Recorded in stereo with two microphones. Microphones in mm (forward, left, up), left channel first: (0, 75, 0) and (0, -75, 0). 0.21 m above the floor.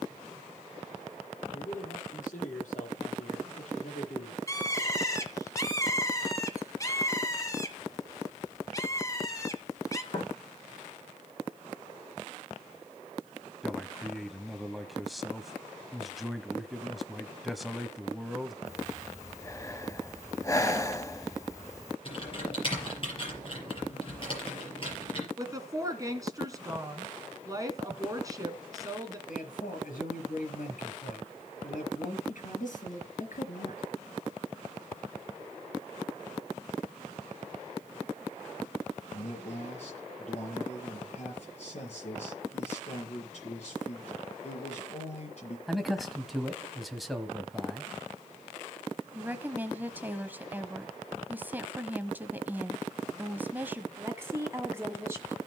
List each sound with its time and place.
1.5 s a man speaking: 60° left (ahead or behind), 6.5 m
4.5 s a bird: 25° left (ahead or behind), 1.6 m
10.1 s knocking: 40° left (ahead or behind), 5 m
13.6 s a man speaking: centre (ahead or behind), 1.0 m
18.7 s breathing: 20° left (ahead or behind), 0.5 m
22.1 s typing on a keyboard: 40° left (ahead or behind), 5.5 m
25.4 s a woman speaking: 25° right (ahead or behind), 2 m
29.3 s a man speaking: 70° left (ahead or behind), 4.5 m
32.3 s a woman speaking: 65° left (ahead or behind), 3 m
39.1 s a man speaking: 50° left (ahead or behind), 5.5 m
45.7 s a man speaking: centre (ahead or behind), 1.2 m
49.1 s a woman speaking: 15° right (ahead or behind), 1.0 m
54.0 s a woman speaking: 20° right (ahead or behind), 1.9 m